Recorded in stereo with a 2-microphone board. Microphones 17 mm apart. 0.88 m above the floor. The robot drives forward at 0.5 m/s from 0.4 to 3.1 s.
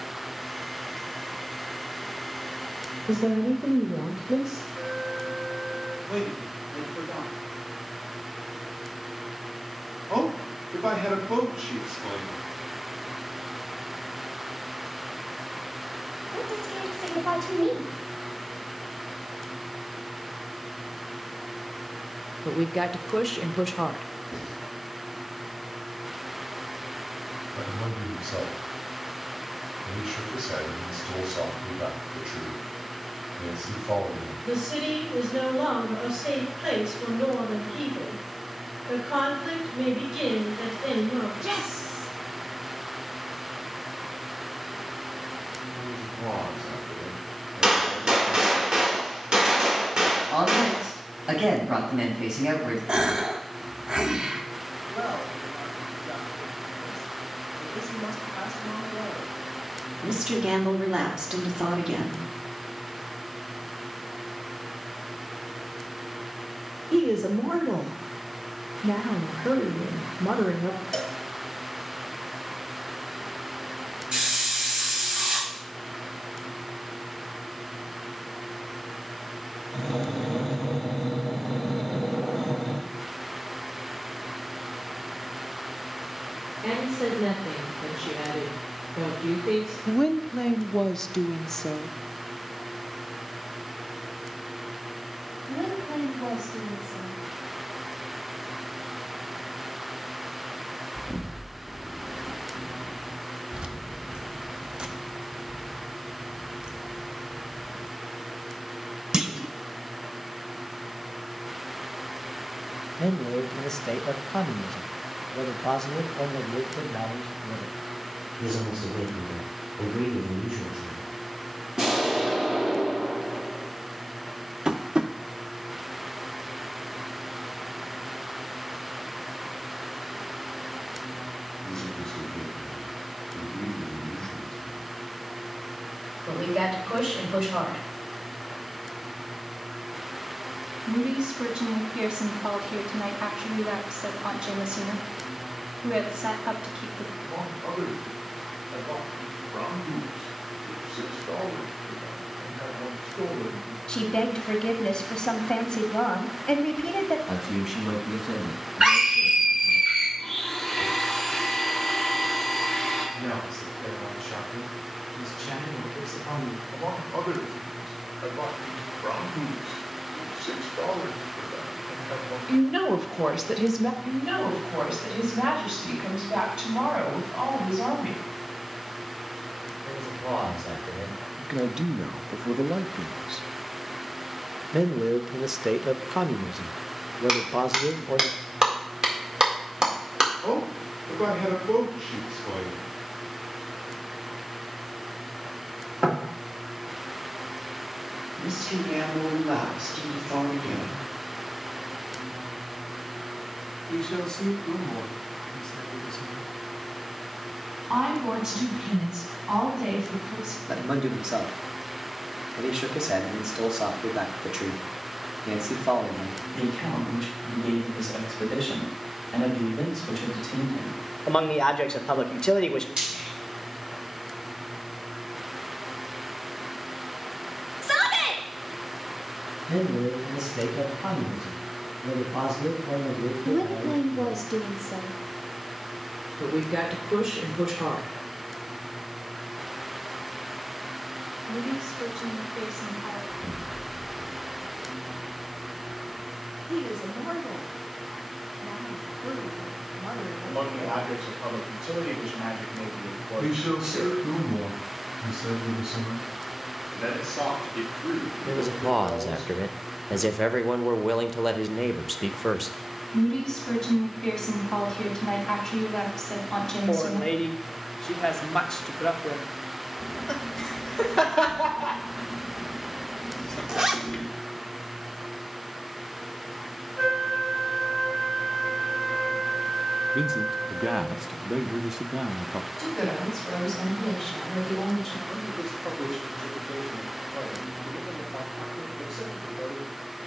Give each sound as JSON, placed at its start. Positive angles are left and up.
{"t": 3.1, "sound": "a woman speaking", "side_deg": -30, "distance_m": 0.9}
{"t": 4.7, "sound": "a flute", "side_deg": -80, "distance_m": 3.5}
{"t": 6.1, "sound": "a man speaking", "side_deg": -65, "distance_m": 4.0}
{"t": 10.1, "sound": "a man speaking", "side_deg": -70, "distance_m": 2.5}
{"t": 16.3, "sound": "a woman speaking", "side_deg": -30, "distance_m": 3.0}
{"t": 22.4, "sound": "a woman speaking", "side_deg": 0, "distance_m": 0.5}
{"t": 24.3, "sound": "writing", "side_deg": -80, "distance_m": 4.5}
{"t": 27.5, "sound": "a man speaking", "side_deg": -80, "distance_m": 4.0}
{"t": 34.4, "sound": "a woman speaking", "side_deg": -65, "distance_m": 4.5}
{"t": 41.4, "sound": "a woman speaking", "side_deg": -60, "distance_m": 2.0}
{"t": 45.8, "sound": "a man speaking", "side_deg": -50, "distance_m": 2.0}
{"t": 47.6, "sound": "a gunshot", "side_deg": -70, "distance_m": 2.0}
{"t": 50.3, "sound": "a woman speaking", "side_deg": -55, "distance_m": 5.5}
{"t": 52.9, "sound": "a gasp", "side_deg": -55, "distance_m": 0.6}
{"t": 54.9, "sound": "a woman speaking", "side_deg": -10, "distance_m": 2.0}
{"t": 60.0, "sound": "a woman speaking", "side_deg": -65, "distance_m": 1.8}
{"t": 66.9, "sound": "a woman speaking", "side_deg": -20, "distance_m": 0.9}
{"t": 70.9, "sound": "a cowbell", "side_deg": 25, "distance_m": 0.8}
{"t": 74.1, "sound": "a hiss", "side_deg": -75, "distance_m": 4.0}
{"t": 79.7, "sound": "breathing", "side_deg": -15, "distance_m": 1.0}
{"t": 86.6, "sound": "a woman speaking", "side_deg": -35, "distance_m": 2.5}
{"t": 89.9, "sound": "a woman speaking", "side_deg": 20, "distance_m": 0.5}
{"t": 95.5, "sound": "a woman speaking", "side_deg": -80, "distance_m": 5.0}
{"t": 101.0, "sound": "an explosion", "side_deg": 10, "distance_m": 1.1}
{"t": 103.5, "sound": "keys jangling", "side_deg": -70, "distance_m": 0.6}
{"t": 109.1, "sound": "a clunk", "side_deg": -40, "distance_m": 0.6}
{"t": 113.0, "sound": "a man speaking", "side_deg": 35, "distance_m": 0.6}
{"t": 118.4, "sound": "a man speaking", "side_deg": -65, "distance_m": 3.0}
{"t": 121.8, "sound": "an explosion", "side_deg": -50, "distance_m": 1.8}
{"t": 124.7, "sound": "tapping", "side_deg": -70, "distance_m": 0.7}
{"t": 131.6, "sound": "a man speaking", "side_deg": 5, "distance_m": 1.5}
{"t": 136.3, "sound": "a woman speaking", "side_deg": -80, "distance_m": 4.5}
{"t": 140.9, "sound": "a woman speaking", "side_deg": -70, "distance_m": 1.5}
{"t": 147.2, "sound": "a man speaking", "side_deg": -50, "distance_m": 1.9}
{"t": 153.9, "sound": "a woman speaking", "side_deg": 50, "distance_m": 1.3}
{"t": 157.3, "sound": "a man speaking", "side_deg": -20, "distance_m": 1.4}
{"t": 158.8, "sound": "a scream", "side_deg": -70, "distance_m": 4.0}
{"t": 160.2, "sound": "a blender", "side_deg": 5, "distance_m": 1.8}
{"t": 163.2, "sound": "a man speaking", "side_deg": -5, "distance_m": 3.0}
{"t": 166.7, "sound": "a man speaking", "side_deg": -35, "distance_m": 2.5}
{"t": 172.5, "sound": "a woman speaking", "side_deg": -15, "distance_m": 0.9}
{"t": 174.0, "sound": "a woman speaking", "side_deg": -85, "distance_m": 5.0}
{"t": 179.8, "sound": "a man speaking", "side_deg": -45, "distance_m": 3.5}
{"t": 181.4, "sound": "a man speaking", "side_deg": -45, "distance_m": 0.6}
{"t": 184.7, "sound": "a man speaking", "side_deg": -15, "distance_m": 0.5}
{"t": 187.3, "sound": "a clap", "side_deg": -50, "distance_m": 1.9}
{"t": 190.4, "sound": "a man speaking", "side_deg": -65, "distance_m": 2.5}
{"t": 196.0, "sound": "knocking", "side_deg": -70, "distance_m": 2.0}
{"t": 198.4, "sound": "a woman speaking", "side_deg": -85, "distance_m": 2.5}
{"t": 203.9, "sound": "a man speaking", "side_deg": 20, "distance_m": 2.0}
{"t": 207.9, "sound": "a woman speaking", "side_deg": -50, "distance_m": 4.5}
{"t": 210.7, "sound": "a man speaking", "side_deg": -50, "distance_m": 1.2}
{"t": 216.5, "sound": "a man speaking", "side_deg": -20, "distance_m": 3.5}
{"t": 221.3, "sound": "a man speaking", "side_deg": 45, "distance_m": 0.7}
{"t": 223.0, "sound": "frying", "side_deg": -85, "distance_m": 4.5}
{"t": 227.8, "sound": "a shout", "side_deg": -20, "distance_m": 0.7}
{"t": 229.7, "sound": "a man speaking", "side_deg": -50, "distance_m": 5.5}
{"t": 233.4, "sound": "a woman speaking", "side_deg": -15, "distance_m": 1.4}
{"t": 236.4, "sound": "a woman speaking", "side_deg": -35, "distance_m": 2.5}
{"t": 241.5, "sound": "a woman speaking", "side_deg": -45, "distance_m": 2.5}
{"t": 243.3, "sound": "an explosion", "side_deg": -40, "distance_m": 0.6}
{"t": 246.7, "sound": "a woman speaking", "side_deg": -45, "distance_m": 2.0}
{"t": 250.5, "sound": "a man speaking", "side_deg": -65, "distance_m": 4.5}
{"t": 253.4, "sound": "a man speaking", "side_deg": -45, "distance_m": 5.0}
{"t": 256.9, "sound": "a man speaking", "side_deg": -20, "distance_m": 3.0}
{"t": 258.5, "sound": "a man speaking", "side_deg": 5, "distance_m": 0.6}
{"t": 263.1, "sound": "a woman speaking", "side_deg": 15, "distance_m": 2.0}
{"t": 266.9, "sound": "a woman speaking", "side_deg": 20, "distance_m": 1.0}
{"t": 270.0, "sound": "laughter", "side_deg": 15, "distance_m": 1.4}
{"t": 273.7, "sound": "a zipper", "side_deg": -50, "distance_m": 0.9}
{"t": 277.0, "sound": "a flute", "side_deg": -70, "distance_m": 4.0}
{"t": 280.1, "sound": "a man speaking", "side_deg": -25, "distance_m": 0.5}
{"t": 282.8, "sound": "a woman speaking", "side_deg": -20, "distance_m": 4.0}
{"t": 285.3, "sound": "a man speaking", "side_deg": -30, "distance_m": 2.0}